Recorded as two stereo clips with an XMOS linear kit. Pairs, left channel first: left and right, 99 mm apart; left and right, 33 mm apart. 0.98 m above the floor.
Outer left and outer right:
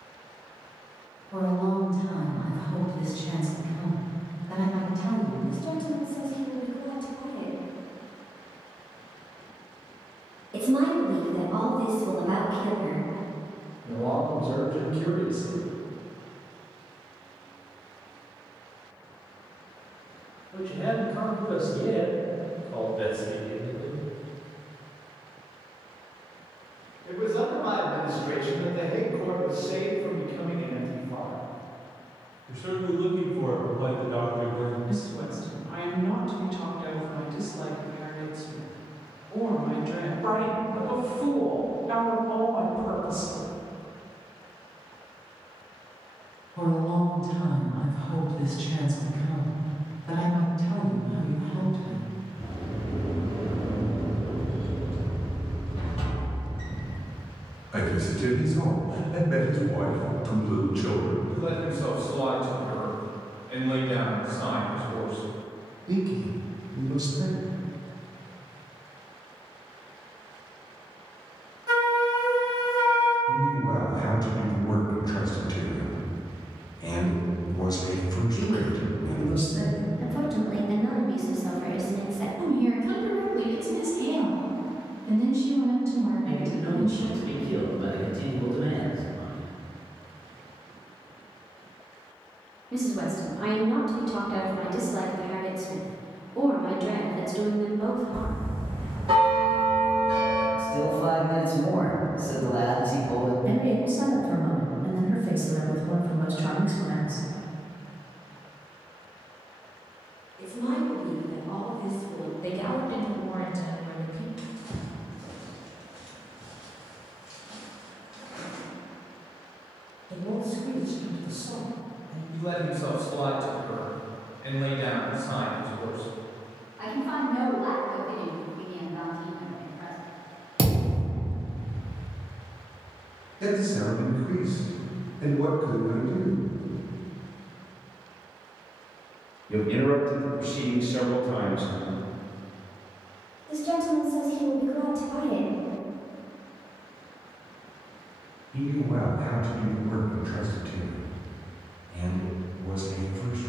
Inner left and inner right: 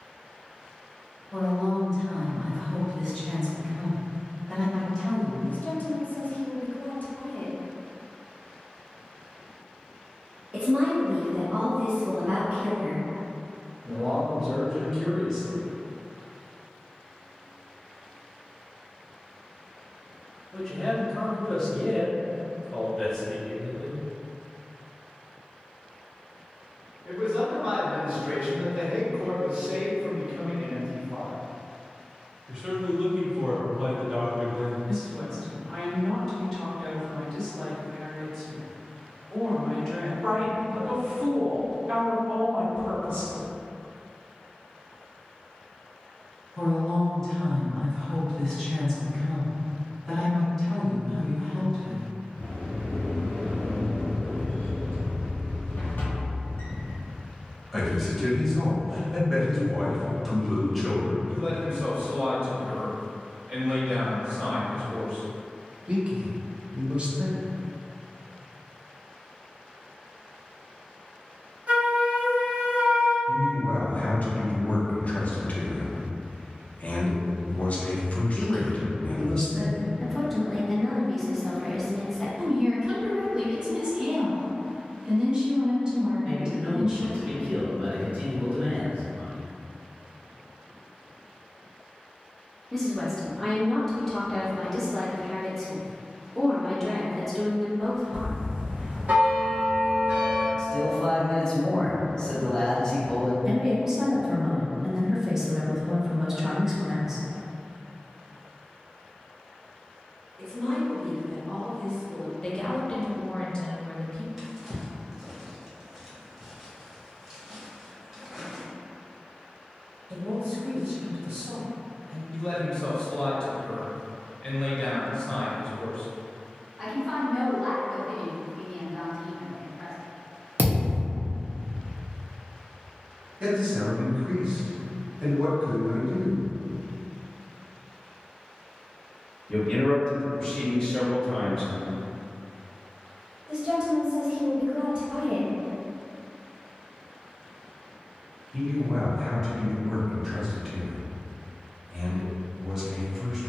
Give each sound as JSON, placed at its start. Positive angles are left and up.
{"t": 1.3, "sound": "a woman speaking", "side_deg": -5, "distance_m": 1.2}
{"t": 5.5, "sound": "a woman speaking", "side_deg": 55, "distance_m": 0.5}
{"t": 10.5, "sound": "a woman speaking", "side_deg": -40, "distance_m": 0.8}
{"t": 13.8, "sound": "a man speaking", "side_deg": -15, "distance_m": 1.0}
{"t": 20.5, "sound": "a man speaking", "side_deg": 10, "distance_m": 0.9}
{"t": 27.1, "sound": "a man speaking", "side_deg": -45, "distance_m": 1.1}
{"t": 32.5, "sound": "a man speaking", "side_deg": -30, "distance_m": 0.6}
{"t": 34.9, "sound": "a woman speaking", "side_deg": 0, "distance_m": 1.6}
{"t": 40.2, "sound": "a woman speaking", "side_deg": -65, "distance_m": 1.8}
{"t": 46.5, "sound": "a woman speaking", "side_deg": 5, "distance_m": 1.6}
{"t": 52.4, "sound": "a sliding door", "side_deg": 75, "distance_m": 0.8}
{"t": 57.7, "sound": "a man speaking", "side_deg": 0, "distance_m": 0.7}
{"t": 61.3, "sound": "a man speaking", "side_deg": -60, "distance_m": 1.5}
{"t": 65.9, "sound": "a man speaking", "side_deg": -40, "distance_m": 0.6}
{"t": 71.7, "sound": "a flute", "side_deg": -40, "distance_m": 0.7}
{"t": 73.3, "sound": "a man speaking", "side_deg": 40, "distance_m": 0.5}
{"t": 78.4, "sound": "a man speaking", "side_deg": 20, "distance_m": 0.8}
{"t": 80.0, "sound": "a woman speaking", "side_deg": 0, "distance_m": 0.7}
{"t": 82.4, "sound": "a woman speaking", "side_deg": -30, "distance_m": 0.7}
{"t": 86.2, "sound": "a man speaking", "side_deg": -65, "distance_m": 1.9}
{"t": 92.7, "sound": "a woman speaking", "side_deg": 0, "distance_m": 1.0}
{"t": 98.1, "sound": "a bell", "side_deg": -60, "distance_m": 0.8}
{"t": 100.6, "sound": "a man speaking", "side_deg": 20, "distance_m": 0.7}
{"t": 103.5, "sound": "a woman speaking", "side_deg": -15, "distance_m": 0.6}
{"t": 110.4, "sound": "a woman speaking", "side_deg": 35, "distance_m": 1.3}
{"t": 112.4, "sound": "a woman speaking", "side_deg": 25, "distance_m": 0.5}
{"t": 114.4, "sound": "a drawer", "side_deg": -10, "distance_m": 0.9}
{"t": 120.1, "sound": "a woman speaking", "side_deg": -75, "distance_m": 1.2}
{"t": 122.3, "sound": "a man speaking", "side_deg": 25, "distance_m": 0.5}
{"t": 126.8, "sound": "a woman speaking", "side_deg": -15, "distance_m": 1.4}
{"t": 130.6, "sound": "a thud", "side_deg": -70, "distance_m": 0.7}
{"t": 133.4, "sound": "a man speaking", "side_deg": -55, "distance_m": 1.4}
{"t": 139.5, "sound": "a man speaking", "side_deg": 15, "distance_m": 1.2}
{"t": 143.5, "sound": "a woman speaking", "side_deg": -35, "distance_m": 1.1}
{"t": 148.5, "sound": "a man speaking", "side_deg": -15, "distance_m": 0.9}